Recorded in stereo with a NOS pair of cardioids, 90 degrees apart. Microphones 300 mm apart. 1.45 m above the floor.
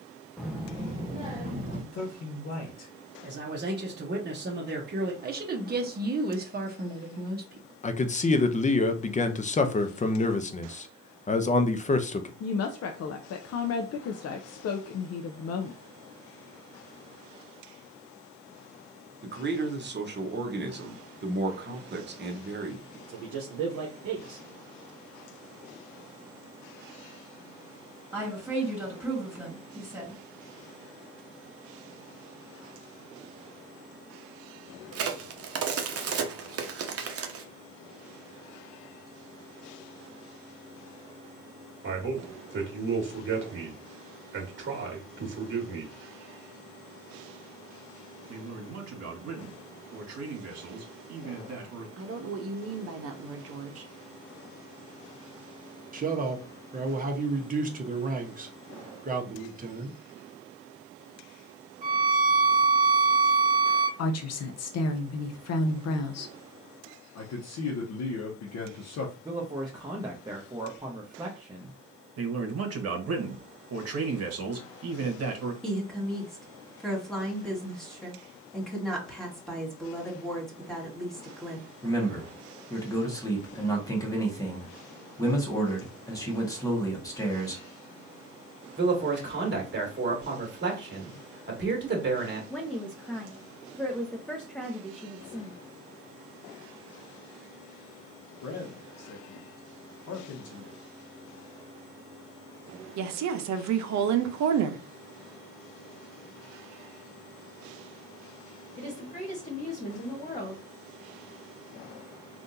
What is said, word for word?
Thought he white. As I was anxious to witness some of their purely... I should have guessed you was far from like most people. I could see that Leah began to suffer from nervousness, as on the first occasion. You must recollect that Comrade Bickersdyke spoke in the heat of the moment. The greater the social organism, the more complex and varied. So we just live like pigs. I am afraid you don't approve of them, he said. I hope that you will forget me and try to forgive me. We learned much about Britain, or trading vessels, even at that early. I don't know what you mean by that, Lord George. Shut up, or I will have you reduced to their ranks, growled the lieutenant. Archer sat staring beneath frowning brows. I could see that Leah began to suffer. Villefort's conduct, therefore, upon reflection. They learned much about Britain, or trading vessels, even at that early. He had come east for a flying business trip, and could not pass by his beloved wards without at least a glimpse. Remember, you were to go to sleep and not think of anything. Wemyss ordered, as she went slowly upstairs. Villefort's conduct, therefore, upon reflection, appeared to the baronet. Wendy was crying, for it was the first tragedy she had seen. Friend, said he, hearken to me. Yes, yes, every hole and corner. It is the greatest amusement in the world.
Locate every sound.
0.4 s a child speaking: straight ahead, 0.6 m; by 1.8 s 25° right, 1.3 m
1.9 s a man speaking: 60° left, 1.1 m
3.2 s a man speaking: 35° right, 1.0 m
5.2 s a woman speaking: 30° right, 1.2 m
7.8 s a man speaking: 25° left, 0.6 m
12.4 s a woman speaking: 55° left, 0.5 m
19.2 s a man speaking: 35° right, 1.1 m
23.1 s a man speaking: 70° right, 0.9 m
28.1 s a woman speaking: 5° right, 2.5 m
34.9 s a crack: 55° right, 0.8 m
41.8 s a man speaking: 40° right, 1.8 m
48.3 s a man speaking: 60° right, 1.7 m
52.0 s a woman speaking: 50° right, 1.0 m
55.9 s a man speaking: 30° right, 1.1 m
61.8 s a violin: 30° right, 1.6 m
64.0 s a woman speaking: 55° left, 0.6 m
67.2 s a man speaking: 60° left, 0.9 m
69.2 s a man speaking: 10° right, 0.9 m
72.2 s a man speaking: 55° right, 1.4 m
75.6 s a woman speaking: straight ahead, 2 m
81.8 s a man speaking: 10° left, 1.7 m
88.8 s a man speaking: 35° right, 1.9 m
92.5 s a woman speaking: 5° left, 0.8 m
98.4 s a man speaking: 60° left, 0.9 m
103.0 s a woman speaking: 70° right, 0.7 m
108.8 s a woman speaking: 25° left, 1.4 m